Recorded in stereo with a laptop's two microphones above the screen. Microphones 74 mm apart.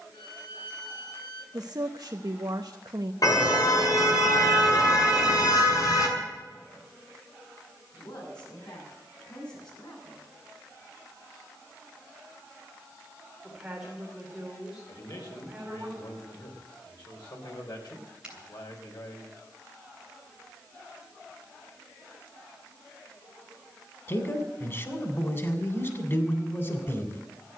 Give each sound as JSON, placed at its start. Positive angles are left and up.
{"t": 0.1, "sound": "a violin", "side_deg": 80, "distance_m": 4.0}
{"t": 1.5, "sound": "a woman speaking", "side_deg": -60, "distance_m": 0.8}
{"t": 3.2, "sound": "a car horn", "side_deg": 55, "distance_m": 2.5}
{"t": 7.9, "sound": "a woman speaking", "side_deg": 75, "distance_m": 8.5}
{"t": 13.4, "sound": "a woman speaking", "side_deg": -10, "distance_m": 3.5}
{"t": 14.9, "sound": "a man speaking", "side_deg": 70, "distance_m": 4.0}
{"t": 18.2, "sound": "a finger snap", "side_deg": -10, "distance_m": 3.5}
{"t": 24.1, "sound": "a man speaking", "side_deg": 35, "distance_m": 3.0}